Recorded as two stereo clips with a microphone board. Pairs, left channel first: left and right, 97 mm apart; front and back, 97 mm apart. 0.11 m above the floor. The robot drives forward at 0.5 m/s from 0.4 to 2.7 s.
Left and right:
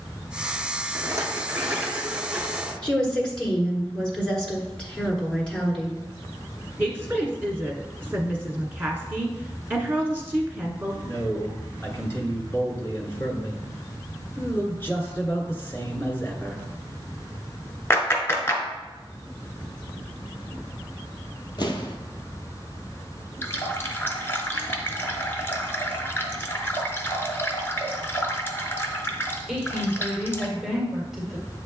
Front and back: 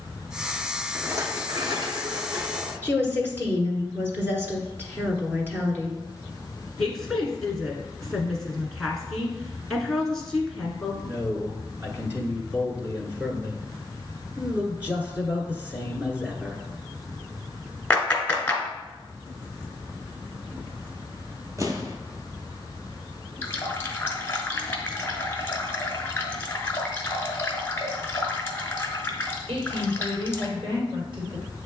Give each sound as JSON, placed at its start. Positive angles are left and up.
{"t": 0.9, "sound": "a rattle", "azimuth_deg": -130, "distance_m": 0.9}
{"t": 2.8, "sound": "a woman speaking", "azimuth_deg": 160, "distance_m": 1.4}
{"t": 6.8, "sound": "a woman speaking", "azimuth_deg": -85, "distance_m": 1.1}
{"t": 11.0, "sound": "a man speaking", "azimuth_deg": 130, "distance_m": 1.2}
{"t": 17.9, "sound": "a clap", "azimuth_deg": 55, "distance_m": 1.0}
{"t": 21.6, "sound": "an explosion", "azimuth_deg": 125, "distance_m": 0.8}
{"t": 23.4, "sound": "a running tap", "azimuth_deg": 45, "distance_m": 0.8}
{"t": 29.5, "sound": "a woman speaking", "azimuth_deg": -175, "distance_m": 2.0}